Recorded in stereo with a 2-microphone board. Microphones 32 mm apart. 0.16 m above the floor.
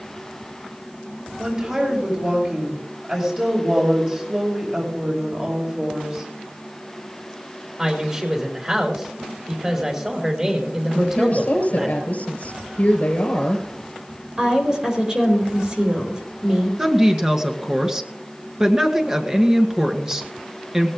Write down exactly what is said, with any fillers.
When tired with walking, I still wallowed slowly upward on all fours. I knew she was in the house because I saw her name in the hotel book. You're so sad, since here they are. I was as a gem concealed, me. Some details, of course, but nothing of any importance. In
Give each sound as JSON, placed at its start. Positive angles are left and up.
{"t": 1.4, "sound": "a woman speaking", "side_deg": -35, "distance_m": 6.0}
{"t": 7.8, "sound": "a woman speaking", "side_deg": -20, "distance_m": 4.5}
{"t": 10.9, "sound": "a woman speaking", "side_deg": 50, "distance_m": 6.0}
{"t": 14.4, "sound": "a woman speaking", "side_deg": -20, "distance_m": 4.5}
{"t": 16.8, "sound": "a woman speaking", "side_deg": -15, "distance_m": 1.8}